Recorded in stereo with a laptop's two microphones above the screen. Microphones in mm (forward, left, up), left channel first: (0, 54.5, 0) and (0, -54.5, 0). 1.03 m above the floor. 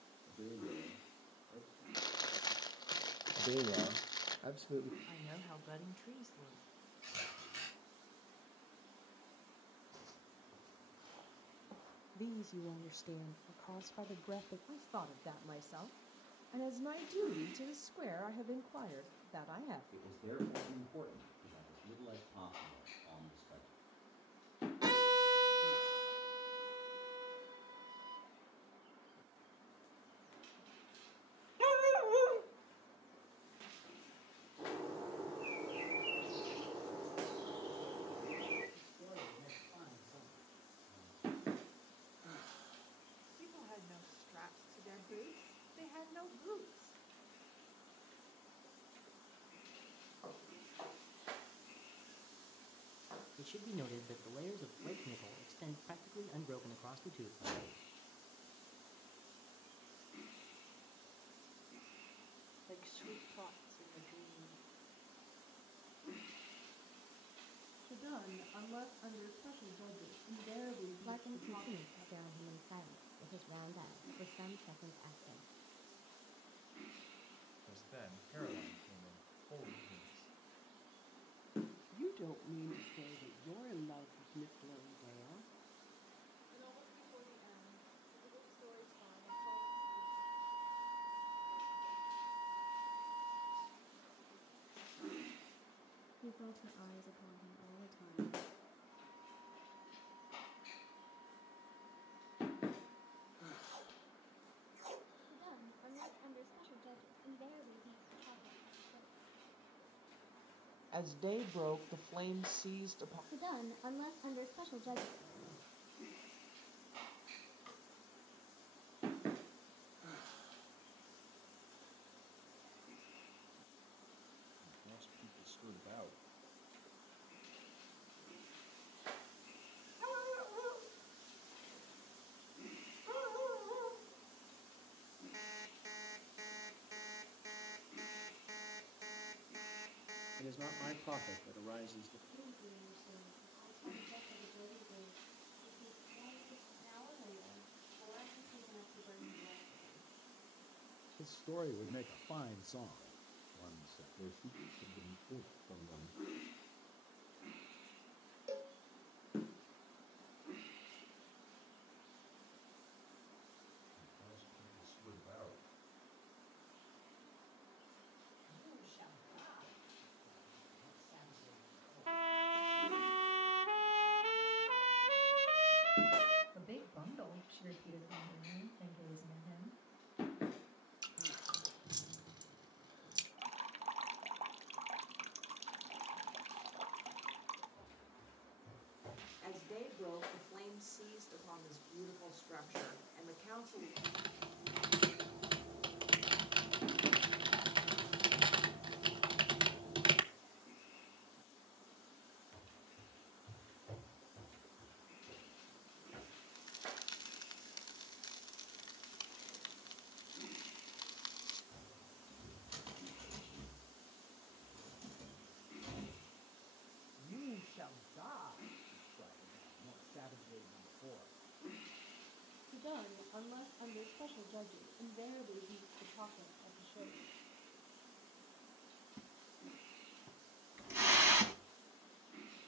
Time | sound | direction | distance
0.3 | a man speaking | 40° right (ahead or behind) | 1.3 m
1.9 | chewing | 40° left (ahead or behind) | 0.5 m
3.4 | a man speaking | 55° right (ahead or behind) | 0.9 m
5.1 | a woman speaking | 5° left (ahead or behind) | 0.9 m
7.0 | a camera shutter | 30° right (ahead or behind) | 6.5 m
9.9 | footsteps | 30° right (ahead or behind) | 2 m
12.2 | a woman speaking | 30° left (ahead or behind) | 0.5 m
14.7 | a woman speaking | 35° right (ahead or behind) | 1.2 m
19.9 | a man speaking | 65° right (ahead or behind) | 1.9 m
24.8 | a violin | 35° right (ahead or behind) | 0.8 m
31.6 | a dog barking | 65° right (ahead or behind) | 1.1 m
34.6 | a bird | 40° right (ahead or behind) | 8 m
38.7 | a man speaking | 45° right (ahead or behind) | 8 m
43.4 | a woman speaking | 10° right (ahead or behind) | 1.2 m
50.2 | dishes clattering | 30° right (ahead or behind) | 6 m
53.4 | a man speaking | centre (ahead or behind) | 0.9 m
57.4 | a whoosh | 55° right (ahead or behind) | 6.5 m
62.7 | a woman speaking | 10° left (ahead or behind) | 2.5 m
67.9 | a woman speaking | 25° right (ahead or behind) | 1.5 m
71.0 | a woman speaking | 45° right (ahead or behind) | 0.7 m
77.7 | a man speaking | 5° left (ahead or behind) | 1.2 m
81.9 | a woman speaking | 15° left (ahead or behind) | 0.8 m
86.5 | a woman speaking | 40° right (ahead or behind) | 4 m
89.3 | a flute | 40° right (ahead or behind) | 2 m
96.2 | a woman speaking | 35° left (ahead or behind) | 2 m
98.9 | a flute | 40° right (ahead or behind) | 10 m
103.7 | tape being pulled | 80° right | 1.3 m
105.3 | a woman speaking | 65° right (ahead or behind) | 1.6 m
110.9 | a woman speaking | 45° right (ahead or behind) | 0.8 m
113.3 | a woman speaking | 50° right (ahead or behind) | 1.3 m
115.2 | writing | 20° right (ahead or behind) | 7 m
117.7 | a snare drum | 5° right (ahead or behind) | 2 m
124.6 | a man speaking | 70° right (ahead or behind) | 1.1 m
130.0 | a dog barking | 40° right (ahead or behind) | 5 m
135.3 | an alarm clock | 30° right (ahead or behind) | 1.4 m
140.4 | a man speaking | centre (ahead or behind) | 1.5 m
142.3 | a woman speaking | 45° right (ahead or behind) | 7.5 m
146.8 | a woman speaking | 25° right (ahead or behind) | 6.5 m
151.2 | a man speaking | 35° left (ahead or behind) | 0.5 m
154.2 | a man speaking | 30° left (ahead or behind) | 1.0 m
158.5 | a cowbell | 30° right (ahead or behind) | 0.8 m
164.0 | a man speaking | 25° right (ahead or behind) | 6 m
168.4 | a man speaking | 80° right | 5 m
172.1 | a trumpet | 75° right (ahead or behind) | 0.7 m
176.5 | a woman speaking | 15° right (ahead or behind) | 2.5 m
181.0 | dripping | 40° right (ahead or behind) | 0.8 m
183.4 | dripping | 80° right | 0.7 m
187.8 | running footsteps | 40° right (ahead or behind) | 8 m
189.4 | a woman speaking | centre (ahead or behind) | 2.5 m
194.0 | typing on a keyboard | 50° right (ahead or behind) | 0.7 m
202.5 | running footsteps | 40° right (ahead or behind) | 6 m
206.6 | a crack | 40° left (ahead or behind) | 0.9 m
211.7 | a cupboard door | 60° right (ahead or behind) | 6 m
217.2 | a man speaking | 25° right (ahead or behind) | 1.5 m
222.7 | a woman speaking | 70° right (ahead or behind) | 2 m
229.2 | a splash | 20° right (ahead or behind) | 3 m